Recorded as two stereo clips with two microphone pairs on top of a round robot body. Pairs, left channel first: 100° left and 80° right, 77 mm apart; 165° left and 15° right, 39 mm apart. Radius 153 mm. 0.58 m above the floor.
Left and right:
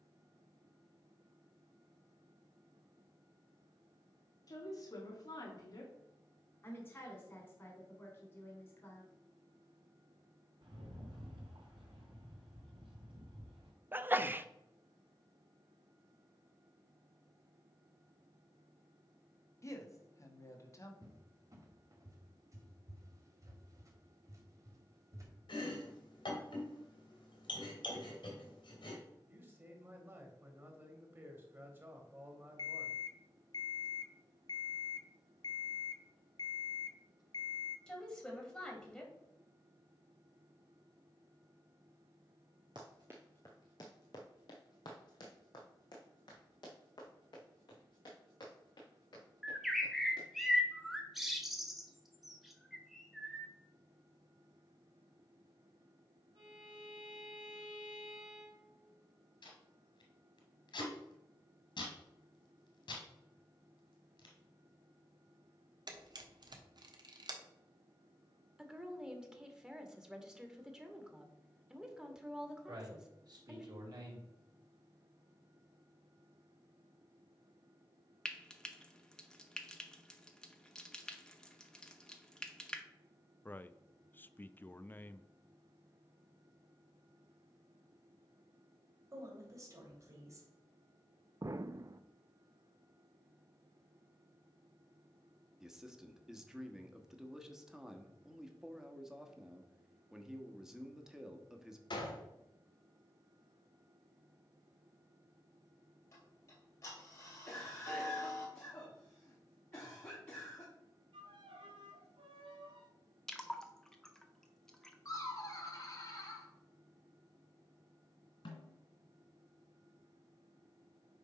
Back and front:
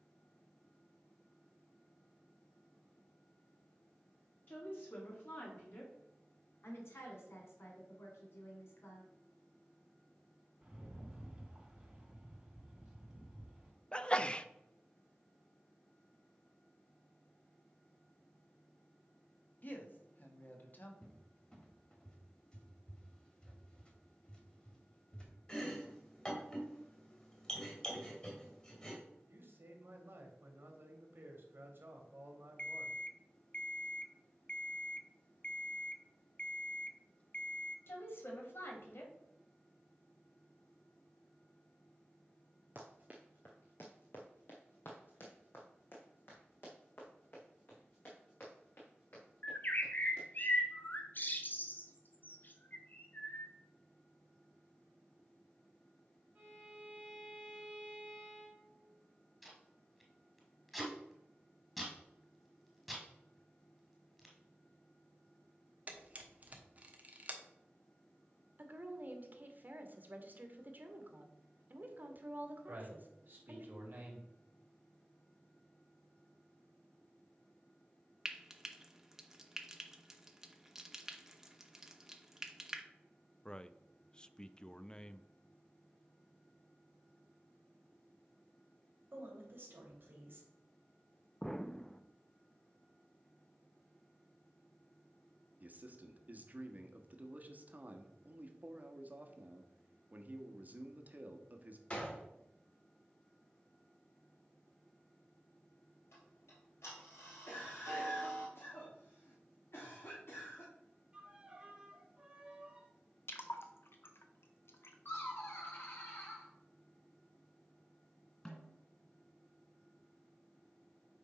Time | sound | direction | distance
4.5 | a woman speaking | 130° left | 1.8 m
6.6 | a woman speaking | 160° left | 3 m
10.6 | a rattle | 85° right | 3 m
13.9 | a sneeze | 130° right | 0.7 m
19.6 | a woman speaking | 135° left | 1.7 m
21.0 | a cupboard door | 120° right | 1.9 m
25.5 | chopping | 100° left | 2.5 m
29.3 | a man speaking | 15° right | 2 m
32.6 | an alarm clock | 105° left | 0.6 m
37.9 | a woman speaking | 175° left | 2.5 m
42.8 | running footsteps | 65° right | 0.6 m
49.4 | a bird | 165° right | 1.2 m
56.4 | a violin | 55° right | 3 m
59.4 | tape being pulled | 85° left | 1.9 m
65.9 | a camera shutter | 60° right | 1.3 m
68.6 | a woman speaking | 5° left | 1.6 m
72.7 | a man speaking | 45° right | 2.5 m
78.2 | frying | 35° left | 1.2 m
83.5 | a man speaking | 105° left | 0.6 m
89.1 | a woman speaking | 35° right | 3 m
91.4 | an explosion | 100° right | 0.5 m
95.6 | a man speaking | 5° left | 1.3 m
101.9 | a gunshot | 105° left | 1.6 m
106.1 | ticking | 155° left | 3 m
107.5 | a cough | 155° left | 2 m
111.1 | a violin | 80° right | 0.9 m
113.3 | a splash | 175° right | 0.9 m
115.0 | laughter | 145° left | 2.5 m
118.5 | a snare drum | 95° left | 2.5 m